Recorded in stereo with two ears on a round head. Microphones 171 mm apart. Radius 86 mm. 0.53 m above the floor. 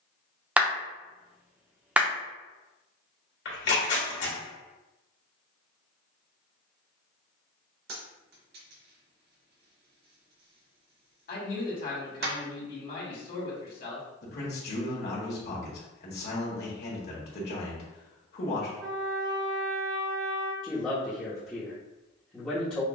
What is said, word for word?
I knew the time would come when you'd be mighty sore with yourself. The prince drew them out of his pocket and silently handed them to the giant, who watched. She loved to hear of Peter, and when he told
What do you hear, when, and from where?
0.6 s a clap: 5° right (ahead or behind), 0.7 m
3.5 s tearing paper: 60° left (ahead or behind), 1.6 m
7.9 s a dropped coin: 55° right (ahead or behind), 0.9 m
11.3 s a man speaking: 50° left (ahead or behind), 1.8 m
14.2 s a man speaking: 55° left (ahead or behind), 1.5 m
18.8 s a trumpet: 65° right (ahead or behind), 1.0 m
20.6 s a man speaking: 5° left (ahead or behind), 1.1 m